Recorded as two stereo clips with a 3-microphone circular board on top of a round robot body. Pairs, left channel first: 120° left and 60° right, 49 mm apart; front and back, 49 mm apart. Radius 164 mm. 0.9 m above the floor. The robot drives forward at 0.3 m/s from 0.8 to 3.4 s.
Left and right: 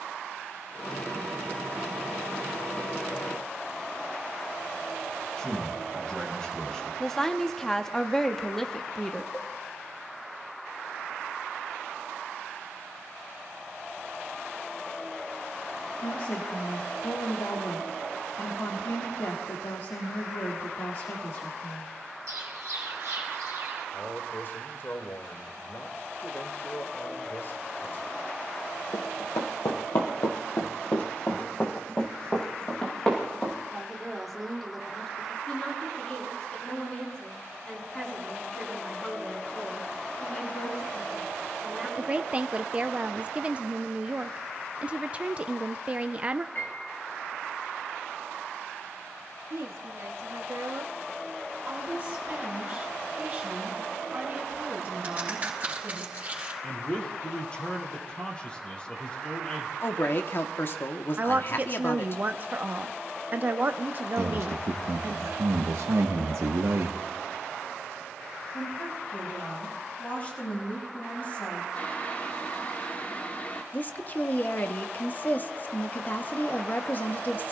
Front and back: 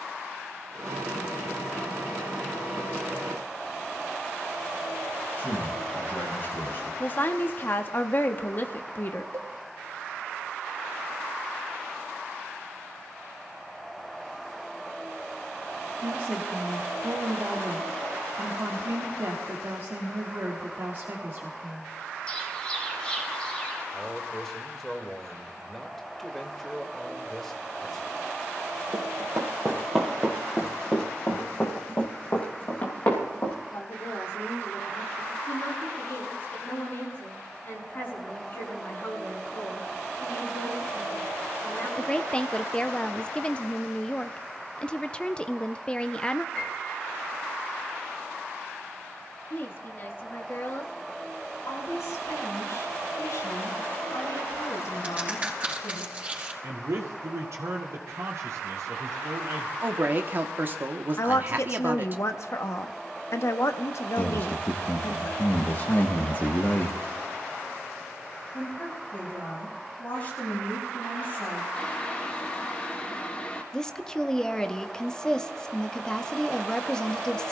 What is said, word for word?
Hmm, dragon's delicious. The Siamese cats are very prolific breeder. Napszépkény, valójában en kantin hjälpte oss en huvud på Sverigesräkningen. All persons are warned not to venture upon this vessel. But the girls leaned a little bit because he mounted the gates, but no one answered, and presently, driven by hunger and cold, he made bold to enter. And round a great banquet of farewell was given to him in New York, and he returned to England bearing the admiral. Please be nice to my girls. Always Spanish, Haitian, are Neapolitan gods. And with the return of the consciousness of his own identity. Mowbray, Count Percival, was I want to get to know you once for all, and I want you to know me. There was the footprint of the hound beside him as he lay. When perfectly dry, wash them in lukewarm suds. This peculiarity consists in the capacity of representative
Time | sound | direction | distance
5.4 | a man speaking | 45° left | 5 m
7.0 | a woman speaking | 40° left | 1.1 m
9.3 | a cowbell | 175° left | 0.9 m
16.0 | a woman speaking | 135° left | 2 m
22.3 | a bird | 70° right | 2.5 m
23.9 | a man speaking | 85° left | 2 m
28.9 | running footsteps | 150° left | 1.4 m
33.7 | a woman speaking | 30° left | 2.5 m
35.5 | a woman speaking | 50° left | 8.5 m
42.0 | a woman speaking | 40° right | 0.6 m
46.5 | a piano | 70° left | 6 m
49.5 | a woman speaking | 45° right | 1.7 m
51.7 | a woman speaking | 5° left | 5.5 m
55.0 | a crack | 120° right | 3 m
56.6 | a man speaking | 175° right | 2.5 m
59.8 | a man speaking | 145° left | 1.1 m
61.2 | a woman speaking | 10° right | 1.0 m
64.2 | a man speaking | 45° right | 1.2 m
68.5 | a woman speaking | 60° left | 6 m
71.8 | boiling | 65° left | 1.2 m
73.7 | a woman speaking | 75° left | 1.0 m